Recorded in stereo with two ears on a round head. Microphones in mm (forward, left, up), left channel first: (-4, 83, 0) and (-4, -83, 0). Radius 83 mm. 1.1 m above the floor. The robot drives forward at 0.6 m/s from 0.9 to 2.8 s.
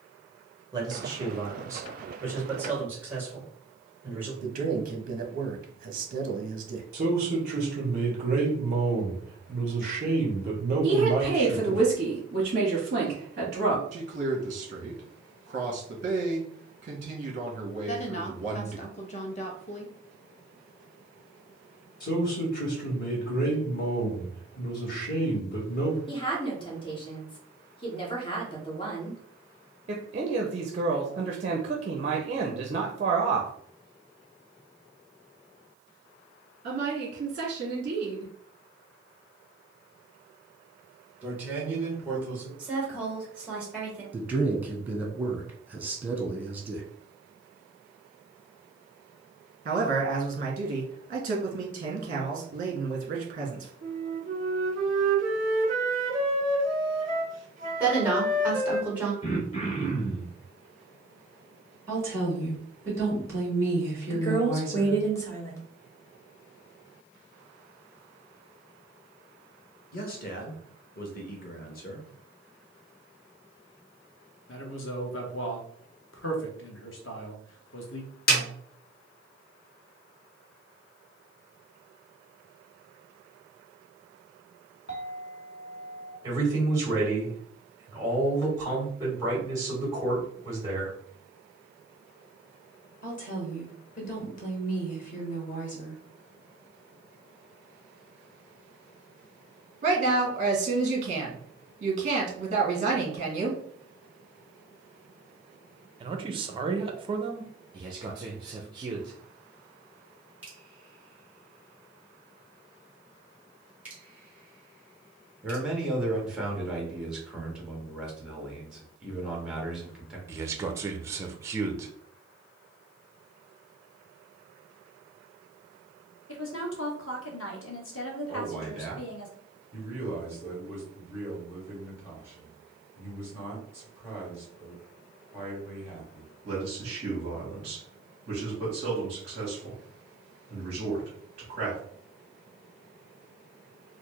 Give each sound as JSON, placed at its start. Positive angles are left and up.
{"t": 0.7, "sound": "a man speaking", "side_deg": -25, "distance_m": 1.2}
{"t": 4.4, "sound": "a man speaking", "side_deg": -50, "distance_m": 0.9}
{"t": 6.9, "sound": "a man speaking", "side_deg": -45, "distance_m": 2.5}
{"t": 10.8, "sound": "a woman speaking", "side_deg": -40, "distance_m": 2.0}
{"t": 13.9, "sound": "a man speaking", "side_deg": -45, "distance_m": 1.6}
{"t": 17.9, "sound": "a woman speaking", "side_deg": 40, "distance_m": 0.9}
{"t": 22.0, "sound": "a man speaking", "side_deg": 60, "distance_m": 1.2}
{"t": 26.1, "sound": "a woman speaking", "side_deg": 25, "distance_m": 1.1}
{"t": 29.9, "sound": "a man speaking", "side_deg": -35, "distance_m": 0.6}
{"t": 36.6, "sound": "a woman speaking", "side_deg": -45, "distance_m": 2.0}
{"t": 41.2, "sound": "a man speaking", "side_deg": -10, "distance_m": 1.1}
{"t": 42.6, "sound": "a woman speaking", "side_deg": -5, "distance_m": 2.0}
{"t": 44.1, "sound": "a man speaking", "side_deg": -10, "distance_m": 0.8}
{"t": 49.6, "sound": "a man speaking", "side_deg": -45, "distance_m": 1.6}
{"t": 53.8, "sound": "a flute", "side_deg": -45, "distance_m": 1.6}
{"t": 57.8, "sound": "a woman speaking", "side_deg": -10, "distance_m": 1.8}
{"t": 59.2, "sound": "throat clearing", "side_deg": 35, "distance_m": 0.9}
{"t": 61.9, "sound": "a woman speaking", "side_deg": -15, "distance_m": 2.0}
{"t": 64.1, "sound": "a woman speaking", "side_deg": 15, "distance_m": 1.3}
{"t": 69.9, "sound": "a man speaking", "side_deg": 50, "distance_m": 0.9}
{"t": 74.5, "sound": "a man speaking", "side_deg": 75, "distance_m": 0.9}
{"t": 78.3, "sound": "a snare drum", "side_deg": 50, "distance_m": 1.2}
{"t": 84.9, "sound": "a clink", "side_deg": 70, "distance_m": 1.5}
{"t": 86.2, "sound": "a man speaking", "side_deg": -20, "distance_m": 2.5}
{"t": 93.0, "sound": "a woman speaking", "side_deg": 45, "distance_m": 1.3}
{"t": 99.8, "sound": "a woman speaking", "side_deg": -45, "distance_m": 1.6}
{"t": 106.0, "sound": "a man speaking", "side_deg": -30, "distance_m": 0.7}
{"t": 107.7, "sound": "a man speaking", "side_deg": -25, "distance_m": 0.6}
{"t": 110.4, "sound": "dripping", "side_deg": -10, "distance_m": 1.7}
{"t": 115.4, "sound": "a man speaking", "side_deg": -5, "distance_m": 1.3}
{"t": 120.3, "sound": "a man speaking", "side_deg": -15, "distance_m": 0.6}
{"t": 126.3, "sound": "a woman speaking", "side_deg": 75, "distance_m": 1.1}
{"t": 128.3, "sound": "a man speaking", "side_deg": 0, "distance_m": 1.8}
{"t": 129.7, "sound": "a man speaking", "side_deg": -15, "distance_m": 1.6}
{"t": 136.4, "sound": "a man speaking", "side_deg": -35, "distance_m": 1.7}